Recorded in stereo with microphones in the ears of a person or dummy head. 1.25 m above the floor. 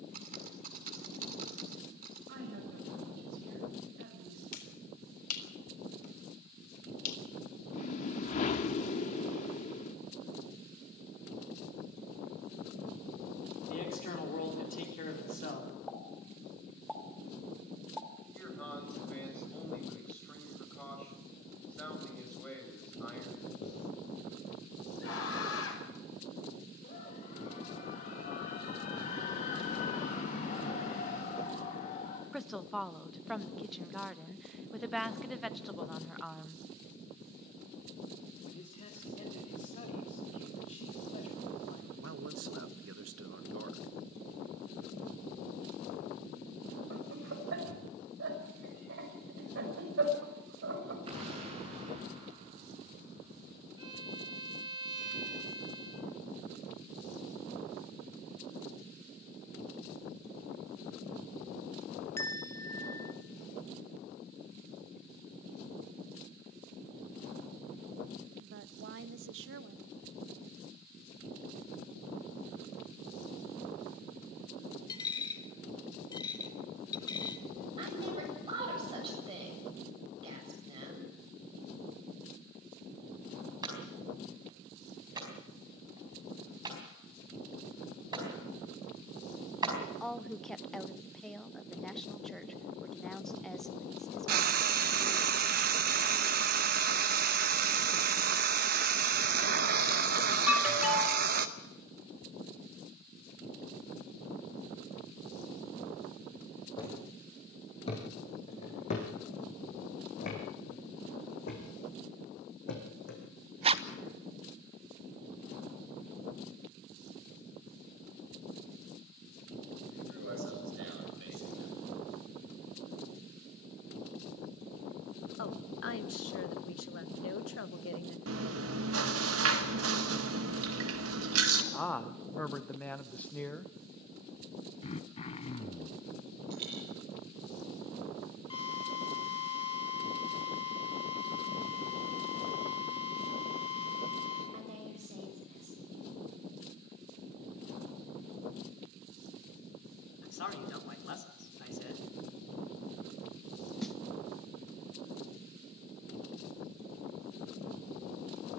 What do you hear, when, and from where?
0.1 s typing on a keyboard: 45° right (ahead or behind), 2 m
2.3 s a woman speaking: 60° right (ahead or behind), 6.5 m
4.5 s a finger snap: 50° left (ahead or behind), 3.5 m
7.7 s a whoosh: 45° left (ahead or behind), 1.2 m
13.7 s a man speaking: 50° left (ahead or behind), 4.5 m
15.9 s a pop: 5° left (ahead or behind), 1.9 m
18.3 s a man speaking: 10° left (ahead or behind), 7.5 m
23.6 s writing: 40° left (ahead or behind), 4.5 m
25.0 s a scream: 85° left, 7.5 m
26.8 s a scream: 45° left (ahead or behind), 2.5 m
32.3 s a woman speaking: centre (ahead or behind), 0.8 m
38.4 s a man speaking: 40° left (ahead or behind), 2.0 m
42.0 s a man speaking: 75° right (ahead or behind), 1.3 m
46.9 s laughter: 70° right (ahead or behind), 5.5 m
51.1 s an explosion: 30° right (ahead or behind), 8 m
53.8 s a violin: 25° right (ahead or behind), 8 m
62.2 s a bell: 20° left (ahead or behind), 1.0 m
68.4 s a woman speaking: 75° right (ahead or behind), 0.9 m
74.9 s a dropped coin: 25° left (ahead or behind), 1.4 m
77.8 s a woman speaking: 30° right (ahead or behind), 8 m
83.6 s hammering: 25° right (ahead or behind), 4 m
90.0 s a woman speaking: 5° left (ahead or behind), 0.6 m
94.3 s frying: 50° right (ahead or behind), 0.6 m
100.5 s an alarm: 5° right (ahead or behind), 3 m
106.8 s footsteps: 30° left (ahead or behind), 4 m; by 113.2 s 70° left (ahead or behind), 5.5 m
113.6 s a zipper: 30° right (ahead or behind), 0.6 m
119.9 s a man speaking: 85° right, 9.5 m
125.4 s a woman speaking: 75° left (ahead or behind), 1.0 m
128.3 s chewing: 80° right, 1.6 m
131.7 s a man speaking: 10° left (ahead or behind), 0.7 m
134.8 s throat clearing: 30° left (ahead or behind), 0.6 m
136.5 s a dropped coin: 60° right (ahead or behind), 8.5 m
138.5 s a drill: 35° left (ahead or behind), 7 m
144.5 s a woman speaking: 40° right (ahead or behind), 6.5 m
150.2 s a man speaking: 90° left, 3.5 m
153.8 s a snare drum: centre (ahead or behind), 0.8 m